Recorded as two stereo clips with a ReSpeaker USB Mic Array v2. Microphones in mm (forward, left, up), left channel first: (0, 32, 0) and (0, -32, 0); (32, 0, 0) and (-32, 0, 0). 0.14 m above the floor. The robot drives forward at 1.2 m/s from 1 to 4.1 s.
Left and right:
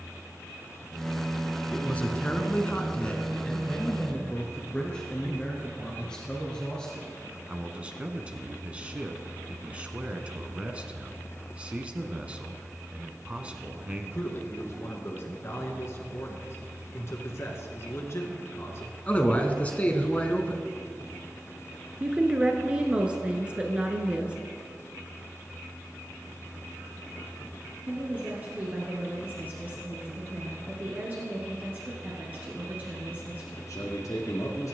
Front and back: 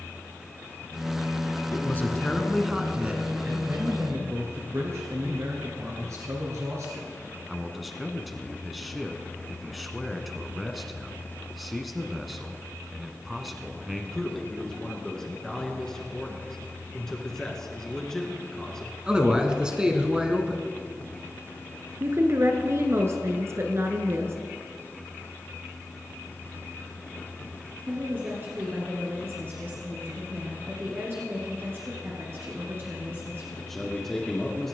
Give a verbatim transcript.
It was terribly hot today, and any moment both the British and the American armies fell exhausted. I will discover to you his ship if you swear to arrest him, seize the vessel, and if possible, hang him. Truly, he was one of those invaluable subordinates whom to possess is a legitimate cause of... Otherwise, the state is wide open. You can direct me in most things, but not in music. Henry was left to be by the will of his mistress, Elizabeth Ann, but the heirs were making desperate efforts to overturn this history. Shall we take him up, Miss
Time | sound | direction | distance
1.7 | a woman speaking | 30° left | 1.8 m
7.5 | a man speaking | 95° right | 1.1 m
14.1 | a man speaking | 80° left | 2.0 m
19.1 | a man speaking | 120° left | 1.5 m
22.0 | a woman speaking | 160° right | 1.5 m
27.9 | a woman speaking | 145° right | 2 m
33.7 | a man speaking | 85° left | 2 m